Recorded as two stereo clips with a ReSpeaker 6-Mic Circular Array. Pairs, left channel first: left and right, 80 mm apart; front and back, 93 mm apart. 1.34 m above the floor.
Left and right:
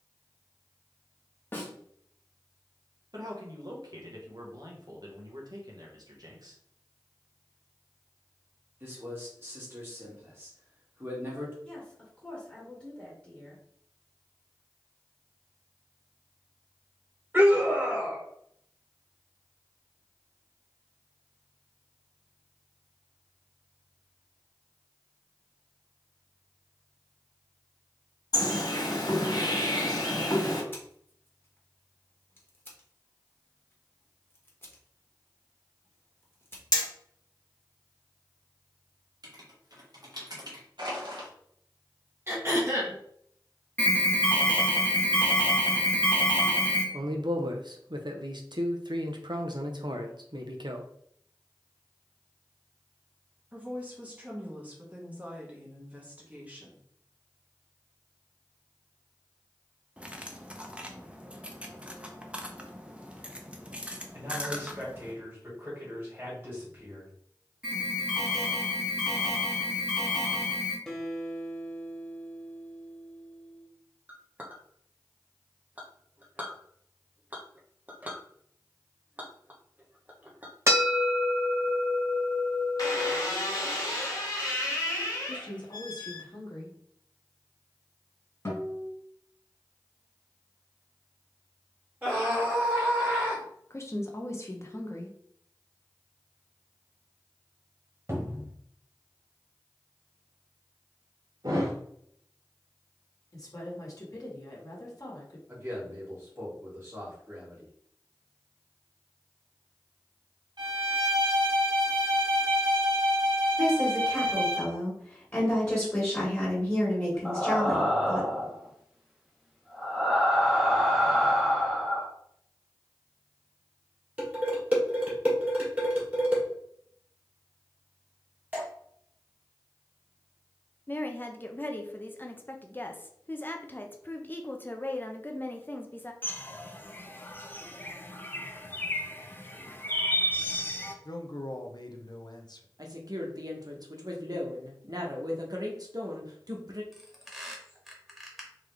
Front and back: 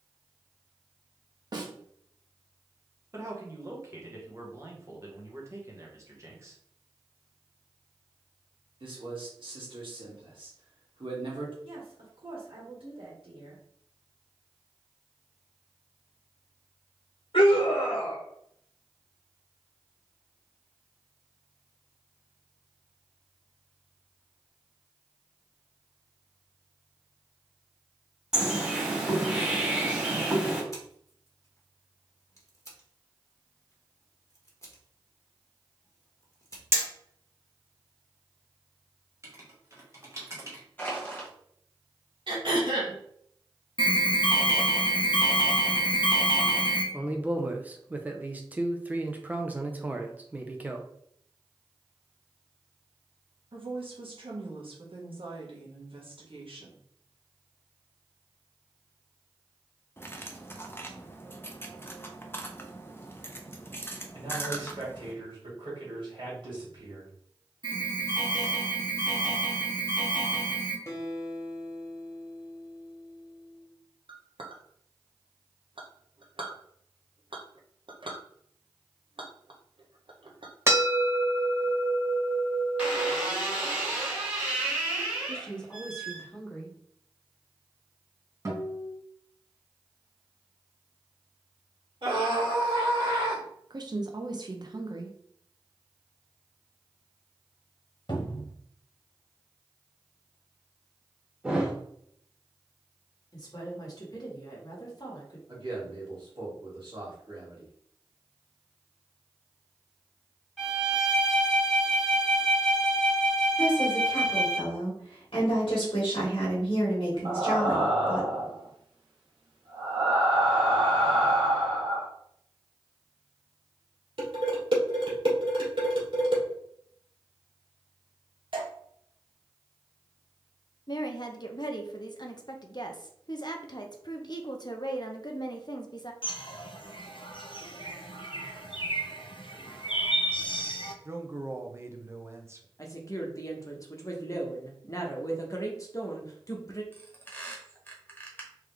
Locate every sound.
1.5 s a snare drum: 150° left, 1.2 m
3.1 s a man speaking: 125° right, 1.1 m
8.8 s a man speaking: 150° right, 1.8 m
11.6 s a woman speaking: 170° left, 1.5 m
17.3 s a scream: 25° right, 1.0 m
28.3 s a bird: 100° left, 2 m
30.7 s scissors: 40° left, 1.2 m
36.7 s hammering: 115° left, 1.1 m
39.2 s writing: 125° right, 1.4 m
40.8 s crushing: 70° right, 1.5 m
42.3 s throat clearing: 150° right, 1.4 m
43.8 s an alarm: 20° left, 1.2 m
46.9 s a man speaking: 110° right, 0.5 m
53.5 s a woman speaking: 160° right, 1.4 m
60.0 s cutlery clinking: 30° right, 0.6 m
64.1 s a man speaking: 155° right, 2 m
67.6 s an alarm: 170° right, 2 m
70.9 s a guitar: 10° left, 1.2 m
74.1 s a clink: 160° right, 0.8 m
80.7 s a bell: 130° right, 1.5 m
82.8 s a squeak: 110° left, 2 m
85.2 s a woman speaking: 80° left, 1.3 m
88.5 s a guitar: 135° left, 1.9 m
92.0 s a scream: 160° right, 2.0 m
93.7 s a woman speaking: 140° left, 0.7 m
98.1 s a cupboard door: 35° right, 1.1 m
101.4 s a thud: 100° right, 1.4 m
103.3 s a woman speaking: 45° left, 1.4 m
105.5 s a man speaking: 150° right, 2 m
110.6 s a violin: 90° right, 2 m
113.6 s a woman speaking: 25° left, 1.6 m
117.2 s breathing: 175° right, 1.1 m
124.2 s dishes clattering: 160° right, 2 m
128.5 s dripping: 160° right, 1.5 m
130.9 s a woman speaking: 25° left, 0.6 m
136.2 s a bird: 25° left, 0.5 m
141.1 s a man speaking: 120° left, 0.6 m
142.8 s a woman speaking: 55° right, 0.9 m
146.9 s a squeak: 5° right, 1.1 m